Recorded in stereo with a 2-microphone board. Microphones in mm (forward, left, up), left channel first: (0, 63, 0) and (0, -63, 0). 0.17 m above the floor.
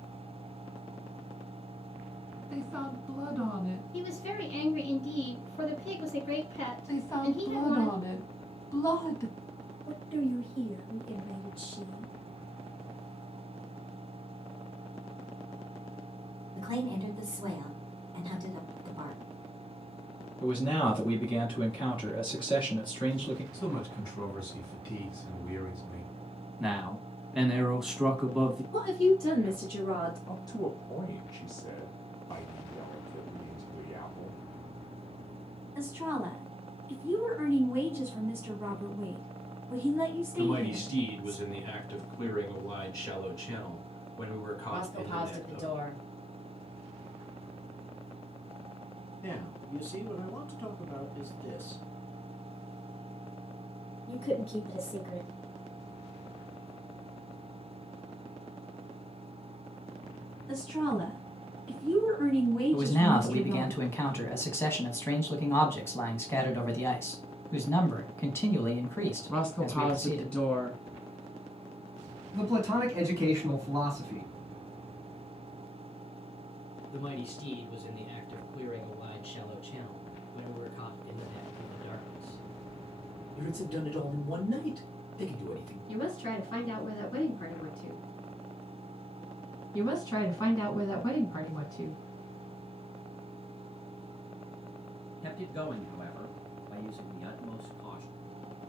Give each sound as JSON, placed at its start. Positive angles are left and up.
{"t": 2.5, "sound": "a woman speaking", "side_deg": -5, "distance_m": 2.0}
{"t": 3.9, "sound": "a woman speaking", "side_deg": 55, "distance_m": 2.5}
{"t": 6.9, "sound": "a woman speaking", "side_deg": 25, "distance_m": 1.0}
{"t": 9.9, "sound": "a woman speaking", "side_deg": 40, "distance_m": 2.5}
{"t": 16.6, "sound": "a woman speaking", "side_deg": -35, "distance_m": 1.4}
{"t": 20.4, "sound": "a man speaking", "side_deg": 40, "distance_m": 1.9}
{"t": 23.5, "sound": "a man speaking", "side_deg": 30, "distance_m": 3.0}
{"t": 26.6, "sound": "a man speaking", "side_deg": -5, "distance_m": 1.0}
{"t": 28.7, "sound": "a woman speaking", "side_deg": 40, "distance_m": 2.0}
{"t": 30.3, "sound": "a man speaking", "side_deg": 30, "distance_m": 1.3}
{"t": 35.8, "sound": "a woman speaking", "side_deg": -20, "distance_m": 1.3}
{"t": 40.4, "sound": "a man speaking", "side_deg": 30, "distance_m": 2.0}
{"t": 44.7, "sound": "a woman speaking", "side_deg": 55, "distance_m": 3.0}
{"t": 49.2, "sound": "a man speaking", "side_deg": 15, "distance_m": 1.1}
{"t": 54.1, "sound": "a woman speaking", "side_deg": 50, "distance_m": 2.0}
{"t": 60.5, "sound": "a woman speaking", "side_deg": 20, "distance_m": 2.0}
{"t": 62.7, "sound": "a man speaking", "side_deg": 20, "distance_m": 1.0}
{"t": 69.3, "sound": "a woman speaking", "side_deg": 10, "distance_m": 2.0}
{"t": 72.3, "sound": "a man speaking", "side_deg": -25, "distance_m": 1.8}
{"t": 76.9, "sound": "a man speaking", "side_deg": 50, "distance_m": 1.7}
{"t": 83.4, "sound": "a man speaking", "side_deg": 40, "distance_m": 2.0}
{"t": 85.9, "sound": "a woman speaking", "side_deg": 45, "distance_m": 2.5}
{"t": 89.7, "sound": "a woman speaking", "side_deg": 30, "distance_m": 1.8}
{"t": 95.2, "sound": "a man speaking", "side_deg": 40, "distance_m": 2.5}